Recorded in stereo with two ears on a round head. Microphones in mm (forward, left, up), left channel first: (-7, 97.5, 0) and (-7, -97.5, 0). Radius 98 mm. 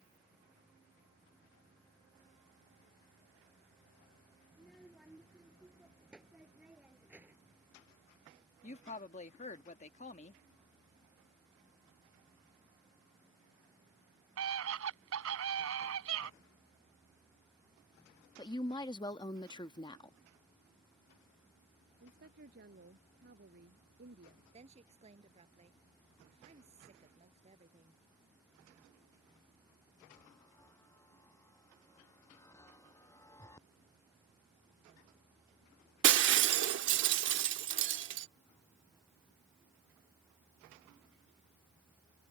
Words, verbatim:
You've probably heard what they call me. But you might as well own the truth now. Inspector General, Cavalry, India. Then she exclaimed abruptly, I'm sick of most everything.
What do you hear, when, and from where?
4.5 s a child speaking: centre (ahead or behind); by 7.6 s 10° right (ahead or behind)
8.6 s a woman speaking: 30° left (ahead or behind)
14.4 s a scream: 75° right (ahead or behind)
18.4 s a woman speaking: 20° left (ahead or behind)
22.0 s a woman speaking: 45° right (ahead or behind)
24.5 s a woman speaking: 30° right (ahead or behind)
30.1 s a chime: 15° left (ahead or behind)
36.0 s breaking glass: 60° right (ahead or behind)